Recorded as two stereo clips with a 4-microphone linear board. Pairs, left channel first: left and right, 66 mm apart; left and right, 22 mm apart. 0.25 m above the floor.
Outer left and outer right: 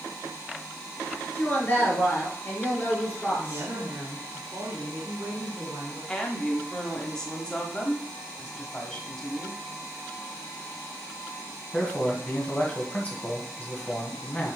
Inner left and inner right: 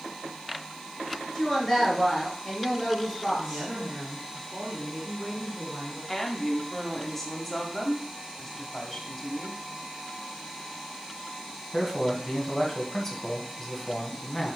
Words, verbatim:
Chew on that a while, and you'll know who's boss. On the other hand, Apollo may be waiting for one. And the infernal insolence of them, Mister Fyshe continued. Therefore, the intellectual principle is the form of man.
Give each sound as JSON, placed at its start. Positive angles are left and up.
{"t": 1.4, "sound": "a woman speaking", "side_deg": 30, "distance_m": 3.0}
{"t": 3.4, "sound": "a woman speaking", "side_deg": -55, "distance_m": 2.5}
{"t": 6.1, "sound": "a woman speaking", "side_deg": 10, "distance_m": 1.1}
{"t": 11.7, "sound": "a man speaking", "side_deg": 20, "distance_m": 1.8}